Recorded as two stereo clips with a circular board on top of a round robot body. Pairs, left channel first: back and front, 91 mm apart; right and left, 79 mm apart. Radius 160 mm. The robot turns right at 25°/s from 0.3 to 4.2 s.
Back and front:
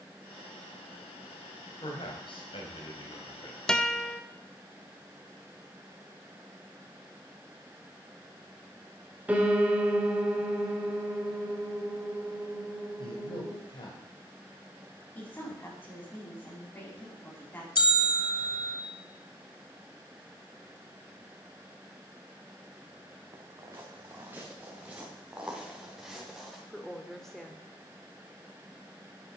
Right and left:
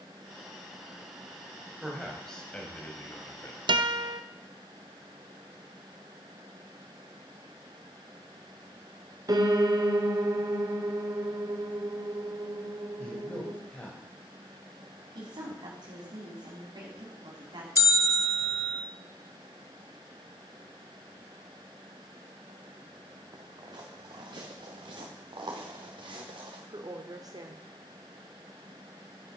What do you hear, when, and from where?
1.8 s a man speaking: 175° left, 3.5 m; by 3.6 s 140° right, 3.5 m
3.7 s a guitar: 95° left, 0.8 m; by 4.2 s 110° left, 0.8 m
9.3 s a piano: 70° left, 2 m
13.0 s a man speaking: 160° right, 3 m
15.2 s a woman speaking: 110° left, 5 m
17.8 s a bell: 140° right, 0.9 m
23.3 s footsteps: 50° left, 2 m; by 26.6 s 90° left, 3.5 m
26.7 s a woman speaking: 95° left, 1.3 m